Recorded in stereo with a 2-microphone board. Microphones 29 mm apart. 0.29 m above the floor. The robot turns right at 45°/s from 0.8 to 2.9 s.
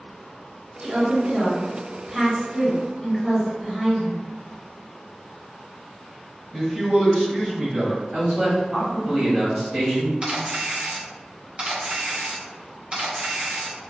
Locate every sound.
0.8 s a woman speaking: 25° right (ahead or behind), 1.2 m; by 4.2 s 5° left (ahead or behind), 1.2 m
6.5 s a man speaking: 25° right (ahead or behind), 1.1 m
8.1 s a man speaking: 40° right (ahead or behind), 1.3 m
10.2 s a camera shutter: 45° right (ahead or behind), 1.4 m